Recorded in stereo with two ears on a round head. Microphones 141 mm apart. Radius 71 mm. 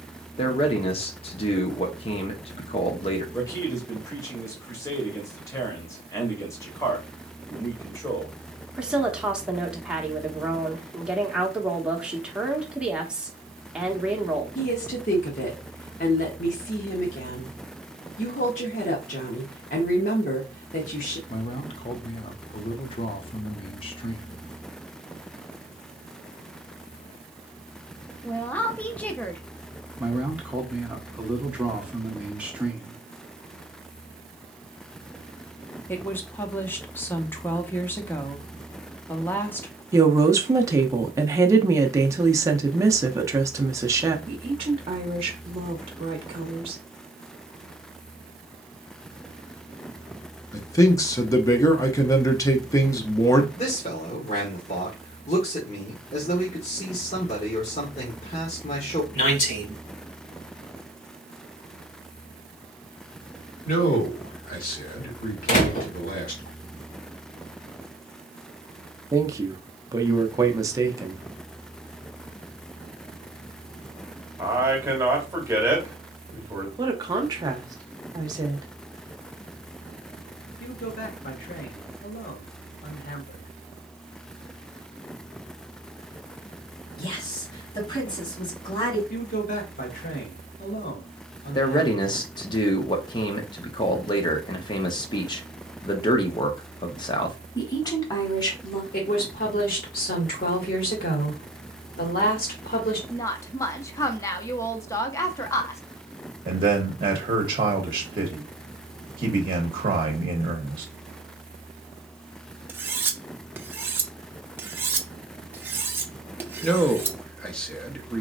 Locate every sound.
0.4 s a man speaking: 40° left (ahead or behind), 0.8 m
3.3 s a man speaking: 20° left (ahead or behind), 1.4 m
8.8 s a woman speaking: 5° right (ahead or behind), 1.0 m
14.6 s a woman speaking: 55° left (ahead or behind), 1.0 m
21.3 s a man speaking: 35° left (ahead or behind), 0.6 m
28.2 s a woman speaking: 10° left (ahead or behind), 0.5 m
30.0 s a man speaking: 10° right (ahead or behind), 0.9 m
35.9 s a woman speaking: 15° left (ahead or behind), 0.7 m
39.9 s a woman speaking: 20° right (ahead or behind), 0.5 m
44.3 s a woman speaking: 40° right (ahead or behind), 0.8 m
50.5 s a man speaking: 20° left (ahead or behind), 0.6 m
53.6 s a man speaking: 45° left (ahead or behind), 1.4 m
59.1 s a man speaking: 50° left (ahead or behind), 1.7 m
63.6 s a man speaking: 60° left (ahead or behind), 2 m
65.5 s a door slam: 50° left (ahead or behind), 1.7 m
69.1 s a man speaking: 20° right (ahead or behind), 0.6 m
74.4 s a man speaking: 20° right (ahead or behind), 1.4 m
76.8 s a woman speaking: 25° right (ahead or behind), 0.9 m
80.6 s a man speaking: 65° left (ahead or behind), 1.6 m
87.0 s a woman speaking: 35° left (ahead or behind), 1.5 m
89.1 s a man speaking: 55° left (ahead or behind), 1.5 m
91.5 s a man speaking: 30° left (ahead or behind), 0.8 m
97.5 s a woman speaking: 25° left (ahead or behind), 1.2 m
98.9 s a woman speaking: 65° left (ahead or behind), 1.9 m
103.1 s a woman speaking: 20° left (ahead or behind), 0.5 m
106.5 s a man speaking: 35° right (ahead or behind), 0.9 m
112.7 s cutlery clinking: 15° right (ahead or behind), 0.6 m
116.6 s a man speaking: 5° left (ahead or behind), 0.7 m